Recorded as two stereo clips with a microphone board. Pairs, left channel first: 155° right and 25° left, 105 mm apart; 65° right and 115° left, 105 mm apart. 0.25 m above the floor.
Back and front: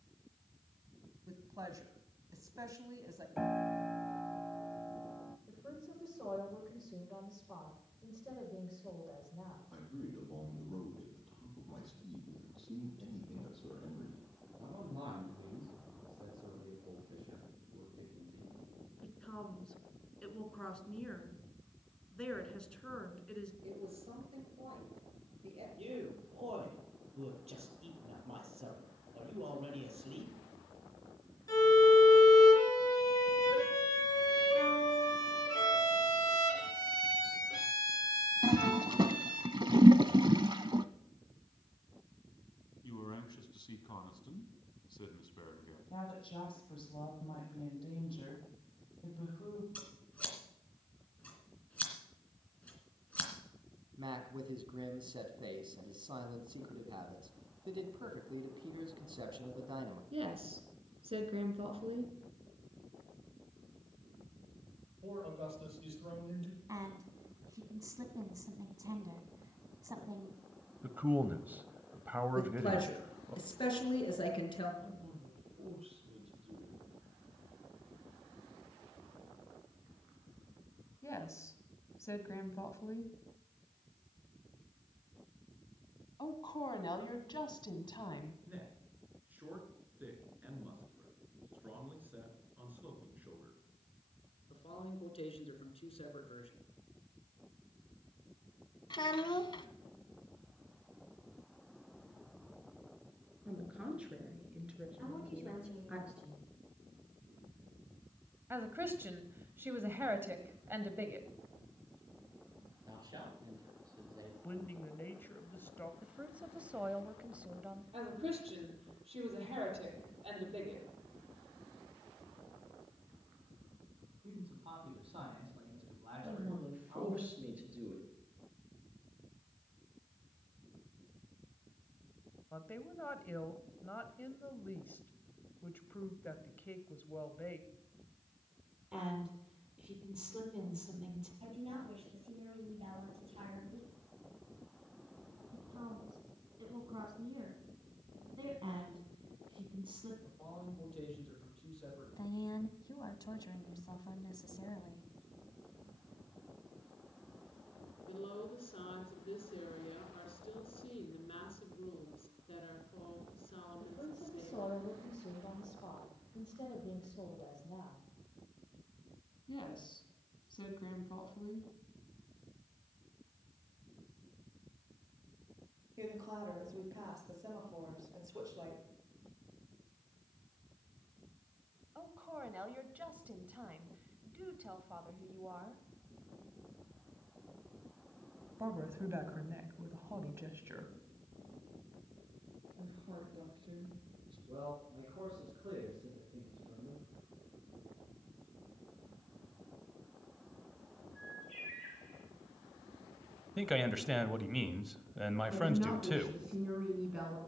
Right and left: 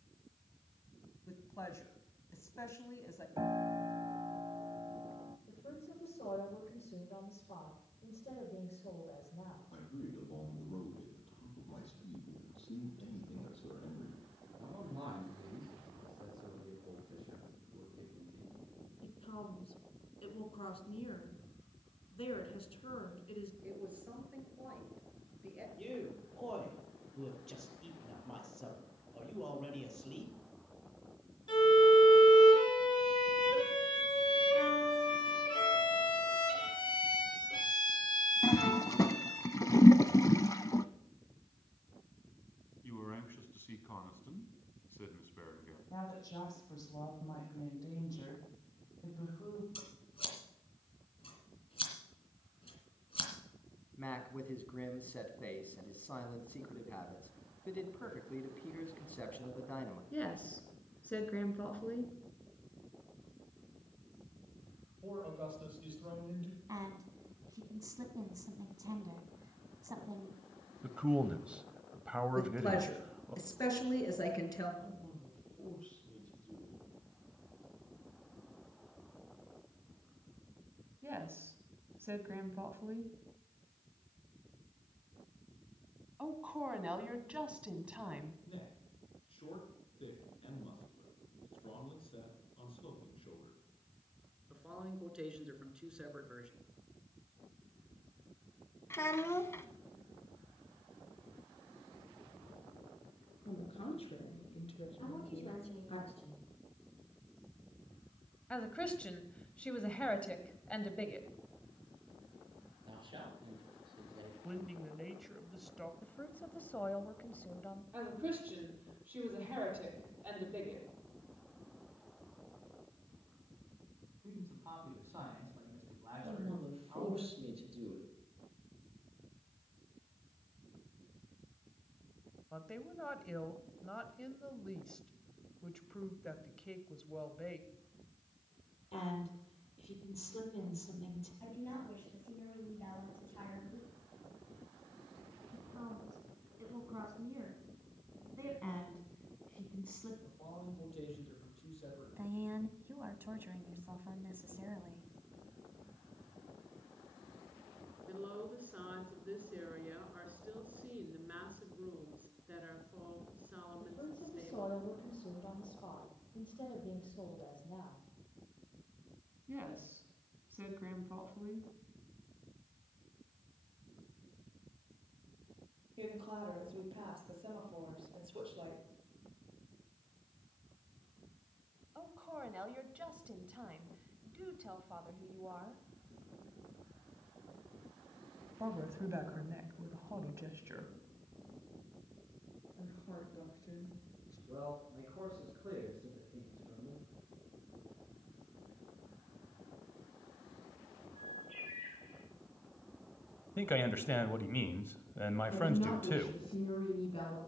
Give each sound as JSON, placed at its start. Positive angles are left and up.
{"t": 1.3, "sound": "a woman speaking", "azimuth_deg": -15, "distance_m": 1.4}
{"t": 3.4, "sound": "a piano", "azimuth_deg": 110, "distance_m": 0.8}
{"t": 5.5, "sound": "a woman speaking", "azimuth_deg": -70, "distance_m": 9.0}
{"t": 9.7, "sound": "a man speaking", "azimuth_deg": -70, "distance_m": 8.5}
{"t": 14.6, "sound": "a man speaking", "azimuth_deg": 65, "distance_m": 6.0}
{"t": 19.0, "sound": "a woman speaking", "azimuth_deg": -75, "distance_m": 2.5}
{"t": 23.6, "sound": "a woman speaking", "azimuth_deg": 40, "distance_m": 5.5}
{"t": 25.8, "sound": "a man speaking", "azimuth_deg": 20, "distance_m": 5.0}
{"t": 31.5, "sound": "a violin", "azimuth_deg": -105, "distance_m": 4.0}
{"t": 38.4, "sound": "a toilet flushing", "azimuth_deg": -15, "distance_m": 0.6}
{"t": 42.8, "sound": "a man speaking", "azimuth_deg": -130, "distance_m": 1.7}
{"t": 45.9, "sound": "a woman speaking", "azimuth_deg": -120, "distance_m": 7.5}
{"t": 49.8, "sound": "scissors", "azimuth_deg": -80, "distance_m": 3.0}
{"t": 54.0, "sound": "a man speaking", "azimuth_deg": 5, "distance_m": 2.0}
{"t": 60.1, "sound": "a woman speaking", "azimuth_deg": 5, "distance_m": 2.5}
{"t": 65.0, "sound": "a man speaking", "azimuth_deg": 40, "distance_m": 8.0}
{"t": 66.7, "sound": "a woman speaking", "azimuth_deg": 70, "distance_m": 1.6}
{"t": 70.8, "sound": "a man speaking", "azimuth_deg": 55, "distance_m": 0.9}
{"t": 72.3, "sound": "a woman speaking", "azimuth_deg": -120, "distance_m": 4.0}
{"t": 74.8, "sound": "a man speaking", "azimuth_deg": 15, "distance_m": 5.5}
{"t": 81.0, "sound": "a woman speaking", "azimuth_deg": 165, "distance_m": 1.7}
{"t": 86.2, "sound": "a woman speaking", "azimuth_deg": -175, "distance_m": 2.0}
{"t": 88.5, "sound": "a man speaking", "azimuth_deg": -50, "distance_m": 4.0}
{"t": 94.5, "sound": "a man speaking", "azimuth_deg": -165, "distance_m": 3.0}
{"t": 98.9, "sound": "a child speaking", "azimuth_deg": -130, "distance_m": 1.2}
{"t": 103.5, "sound": "a woman speaking", "azimuth_deg": -55, "distance_m": 4.0}
{"t": 105.0, "sound": "a woman speaking", "azimuth_deg": -55, "distance_m": 6.0}
{"t": 108.5, "sound": "a woman speaking", "azimuth_deg": -5, "distance_m": 1.2}
{"t": 112.9, "sound": "a man speaking", "azimuth_deg": 70, "distance_m": 4.5}
{"t": 114.4, "sound": "a man speaking", "azimuth_deg": -160, "distance_m": 1.3}
{"t": 116.0, "sound": "a woman speaking", "azimuth_deg": -30, "distance_m": 0.9}
{"t": 117.9, "sound": "a woman speaking", "azimuth_deg": 40, "distance_m": 8.5}
{"t": 124.2, "sound": "a man speaking", "azimuth_deg": 45, "distance_m": 9.5}
{"t": 126.2, "sound": "a man speaking", "azimuth_deg": 100, "distance_m": 5.0}
{"t": 132.5, "sound": "a woman speaking", "azimuth_deg": -135, "distance_m": 1.2}
{"t": 138.9, "sound": "a woman speaking", "azimuth_deg": -60, "distance_m": 8.0}
{"t": 141.4, "sound": "a woman speaking", "azimuth_deg": 5, "distance_m": 6.0}
{"t": 145.5, "sound": "a woman speaking", "azimuth_deg": 60, "distance_m": 1.9}
{"t": 148.6, "sound": "a woman speaking", "azimuth_deg": 10, "distance_m": 2.5}
{"t": 150.2, "sound": "a man speaking", "azimuth_deg": -75, "distance_m": 7.5}
{"t": 152.2, "sound": "a woman speaking", "azimuth_deg": 175, "distance_m": 1.5}
{"t": 158.0, "sound": "a woman speaking", "azimuth_deg": -175, "distance_m": 2.5}
{"t": 163.8, "sound": "a woman speaking", "azimuth_deg": -110, "distance_m": 5.5}
{"t": 169.5, "sound": "a woman speaking", "azimuth_deg": 180, "distance_m": 2.5}
{"t": 176.0, "sound": "a woman speaking", "azimuth_deg": 80, "distance_m": 5.0}
{"t": 181.9, "sound": "a woman speaking", "azimuth_deg": 65, "distance_m": 1.4}
{"t": 188.6, "sound": "a woman speaking", "azimuth_deg": 70, "distance_m": 1.8}
{"t": 192.8, "sound": "a woman speaking", "azimuth_deg": -15, "distance_m": 4.0}
{"t": 194.5, "sound": "a man speaking", "azimuth_deg": 55, "distance_m": 4.0}
{"t": 201.2, "sound": "a bird", "azimuth_deg": -70, "distance_m": 7.0}
{"t": 203.6, "sound": "a man speaking", "azimuth_deg": -60, "distance_m": 1.0}
{"t": 205.5, "sound": "a woman speaking", "azimuth_deg": -60, "distance_m": 3.0}